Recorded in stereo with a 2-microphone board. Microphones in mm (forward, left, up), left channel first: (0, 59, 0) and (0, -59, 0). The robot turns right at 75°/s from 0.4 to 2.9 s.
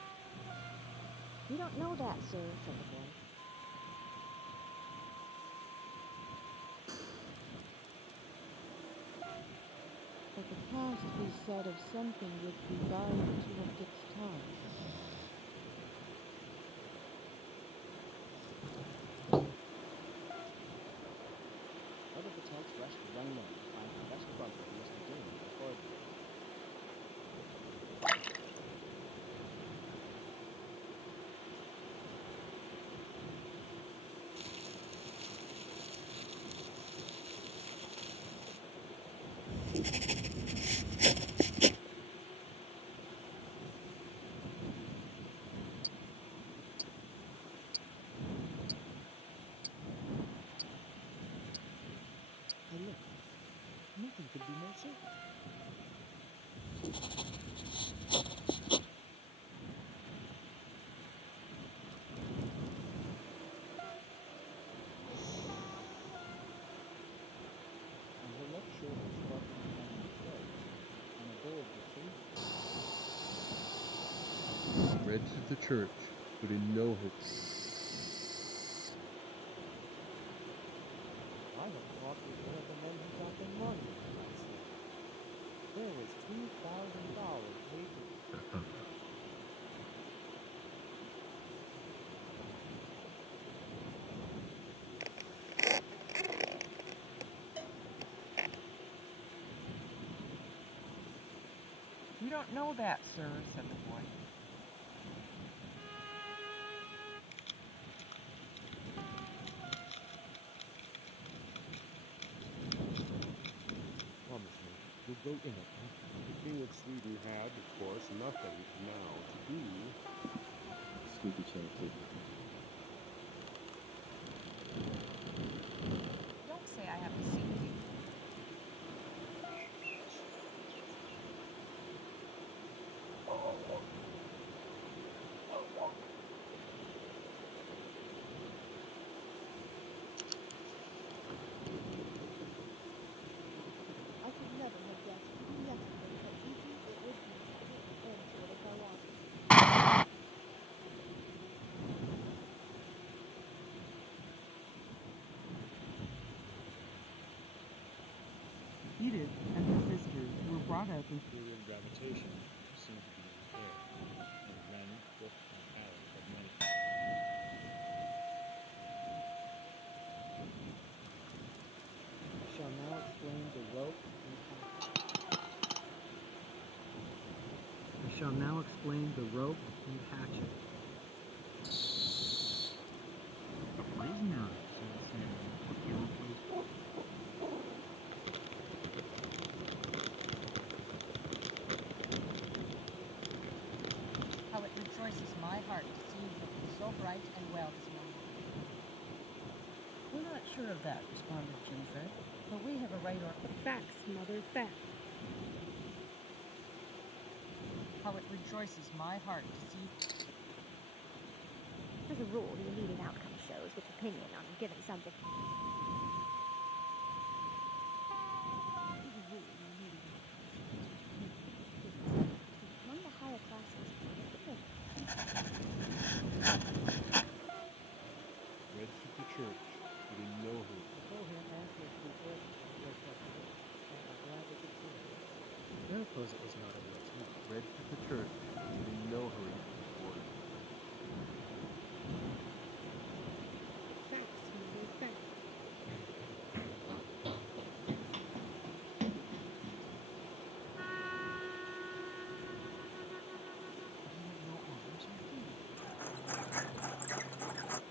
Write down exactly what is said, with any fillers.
"We don't know that, sir," said the boy. "Let the past be said of something with regard to a fixed time." Out of the tents rushed the young men to find Professor Bumper and Mister Damon in the corridor. Hey, look. Nothing could be more certain. On her left shoulder sparkled a crown of stars. On a bowl of the same red to the church, but in no hurry. "I have talked with one of the men who got them running," he said. "There was two thousand dollars paid for." "We don't know that, sir," said the boy. "Promise me you'll go in it." The King of Sweden had, of course, nothing now to do. Snoopy chanted. "Don't say I have deceived you." "I could never have guessed even yesterday how easy it would be to put an end to one of my losses." Edith and her sisters were brought up in theory of gravitation seemed to be in the air, and men, Brooke, and Alec had money. "I shall now explain the rope and catapult." I shall now explain the rope and hatchet. "A prisoner," said Sam, quickly replaced. "How it rejoices my heart to see you looking so bright and well this morning." "We're not sure of that," responded Jim Fred, "but we have a right or—" "Facts, Mother, facts." "How it rejoices my heart to see you—" As a rule, the immediate outcome shows which opinion on a given subject. As a rule, the immediate outcome shows which opinion on a given subject among the higher classes are different. Red to the church, but in no hurry. "People have asked me to report that that was a tent, and I'm glad they could see it." "Then I suppose it was not a real tent." Red to the church, but in no hurry to report it. "Facts, Mother, facts." "He had no arms or feet."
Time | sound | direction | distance
1.5 | a woman speaking | 155° left | ?
3.4 | a flute | 35° left (ahead or behind) | ?
6.9 | a gunshot | 30° right (ahead or behind) | ?
10.4 | a woman speaking | 45° right (ahead or behind) | ?
14.5 | snoring | 85° right | ?
18.6 | a doorbell | centre (ahead or behind) | ?
22.1 | a man speaking | 50° right (ahead or behind) | ?
28.0 | a splash | 10° left (ahead or behind) | ?
34.4 | crumpling | 60° right (ahead or behind) | ?
39.5 | writing | 75° right (ahead or behind) | ?
45.8 | ticking | 15° right (ahead or behind) | ?
52.7 | a man speaking | 70° right (ahead or behind) | ?
56.6 | writing | 45° left (ahead or behind) | ?
65.0 | a whoosh | 30° left (ahead or behind) | ?
68.2 | a man speaking | 5° right (ahead or behind) | ?
72.4 | a hair dryer | 35° left (ahead or behind) | ?
75.0 | a man speaking | 35° right (ahead or behind) | ?
77.2 | a camera shutter | 35° right (ahead or behind) | ?
81.5 | a man speaking | 75° right (ahead or behind) | ?
88.3 | laughter | 5° right (ahead or behind) | ?
95.0 | a squeak | 25° right (ahead or behind) | ?
97.6 | a cowbell | 15° right (ahead or behind) | ?
102.2 | a woman speaking | 15° left (ahead or behind) | ?
105.8 | a violin | 15° right (ahead or behind) | ?
107.3 | keys jangling | 65° left (ahead or behind) | ?
114.0 | a man speaking | 25° left (ahead or behind) | ?
116.3 | a man speaking | 85° right | ?
120.2 | a squeak | 55° right (ahead or behind) | ?
126.4 | a woman speaking | 10° right (ahead or behind) | ?
129.5 | a bird | 75° right (ahead or behind) | ?
133.3 | a dog barking | 75° right (ahead or behind) | ?
140.2 | writing | 55° right (ahead or behind) | ?
144.2 | a woman speaking | 70° right (ahead or behind) | ?
149.5 | an explosion | 10° left (ahead or behind) | ?
155.9 | an explosion | 40° left (ahead or behind) | ?
159.0 | a woman speaking | 25° left (ahead or behind) | ?
161.3 | a man speaking | 55° right (ahead or behind) | ?
166.6 | a clink | 15° left (ahead or behind) | ?
172.4 | a man speaking | 5° left (ahead or behind) | ?
174.8 | a dropped coin | 65° right (ahead or behind) | ?
178.0 | a man speaking | 20° right (ahead or behind) | ?
181.6 | a bird | 55° left (ahead or behind) | ?
183.8 | a man speaking | 15° left (ahead or behind) | ?
186.5 | a cat meowing | 60° right (ahead or behind) | ?
188.1 | crumpling | 70° right (ahead or behind) | ?
194.5 | a woman speaking | 35° right (ahead or behind) | ?
200.1 | a woman speaking | 15° left (ahead or behind) | ?
203.4 | a woman speaking | 15° left (ahead or behind) | ?
208.0 | a woman speaking | 30° left (ahead or behind) | ?
210.0 | a camera shutter | 40° left (ahead or behind) | ?
212.1 | a woman speaking | 10° right (ahead or behind) | ?
215.2 | a flute | 50° right (ahead or behind) | ?
219.0 | a woman speaking | 55° left (ahead or behind) | ?
222.8 | a woman speaking | 5° right (ahead or behind) | ?
224.7 | writing | 20° left (ahead or behind) | ?
228.7 | a man speaking | centre (ahead or behind) | ?
230.9 | a man speaking | 30° right (ahead or behind) | ?
235.9 | a man speaking | 55° right (ahead or behind) | ?
237.5 | a man speaking | 15° left (ahead or behind) | ?
243.9 | a woman speaking | 70° right (ahead or behind) | ?
245.9 | running footsteps | 5° left (ahead or behind) | ?
250.8 | a trumpet | 5° right (ahead or behind) | ?
254.1 | a woman speaking | centre (ahead or behind) | ?
255.8 | cutlery clinking | 15° left (ahead or behind) | ?